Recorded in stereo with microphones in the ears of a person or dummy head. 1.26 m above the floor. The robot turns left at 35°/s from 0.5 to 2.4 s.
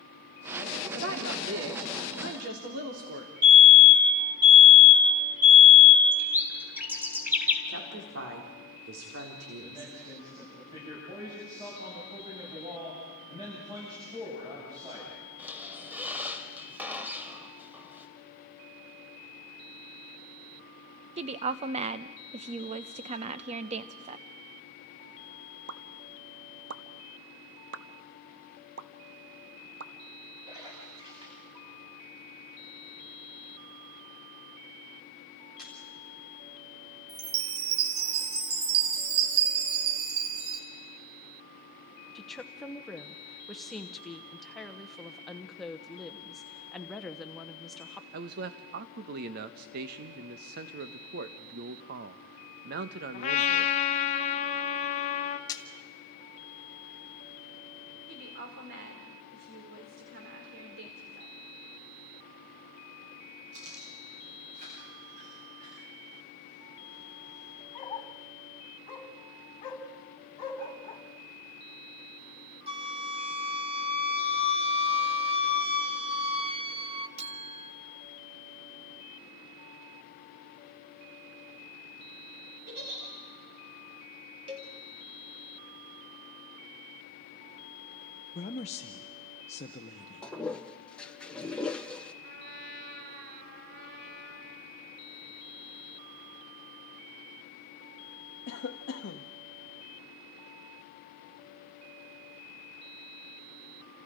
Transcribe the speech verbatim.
But I'm not big. I'm just a little squirt. Chapter five is Frontiers. Figure poise itself on the coping of the wall and then plunge forward out of sight. He'd be awful mad if you was to come out here and dance with us. She tripped from the room, which seemed to be entirely full of unclothed limbs, and redder than one of Mister Hop. I was left awkwardly enough stationed in the center of the court of the old hall, mounted on one horse. He'd be awful mad if you was to come out here and dance with us. Gramercy, said the lady.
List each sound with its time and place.
0.9 s a woman speaking: 70° right, 3.5 m; by 3.3 s 120° right, 3.5 m
3.4 s a fire alarm: 60° right (ahead or behind), 5 m
6.1 s a bird: 10° right (ahead or behind), 3 m
7.7 s a woman speaking: 75° right (ahead or behind), 4 m
9.6 s a man speaking: 30° right (ahead or behind), 7.5 m
15.4 s a squeak: 10° right (ahead or behind), 2 m
21.2 s a woman speaking: 40° right (ahead or behind), 0.8 m
25.7 s a pop: 60° right (ahead or behind), 0.7 m
30.5 s a splash: 25° right (ahead or behind), 8 m
35.6 s a camera shutter: centre (ahead or behind), 3.5 m
37.1 s a chime: 60° right (ahead or behind), 2.5 m
42.1 s a woman speaking: centre (ahead or behind), 1.0 m
48.1 s a man speaking: 60° right (ahead or behind), 1.0 m
53.1 s a trumpet: 40° left (ahead or behind), 1.1 m
55.5 s a camera shutter: 25° left (ahead or behind), 1.6 m
58.1 s a woman speaking: 65° right (ahead or behind), 4 m
63.5 s chewing: 50° right (ahead or behind), 9 m
67.8 s a dog barking: 30° left (ahead or behind), 2.5 m
72.7 s a flute: 30° right (ahead or behind), 1.4 m
77.2 s a buzzer: 35° right (ahead or behind), 1.0 m
82.7 s a giggle: 65° right (ahead or behind), 6 m
84.5 s a cowbell: 35° right (ahead or behind), 1.8 m
88.3 s a woman speaking: 40° left (ahead or behind), 0.7 m
90.2 s a toilet flushing: 10° left (ahead or behind), 1.0 m
92.2 s a trumpet: 60° right (ahead or behind), 3.5 m
98.5 s a cough: 70° left (ahead or behind), 1.0 m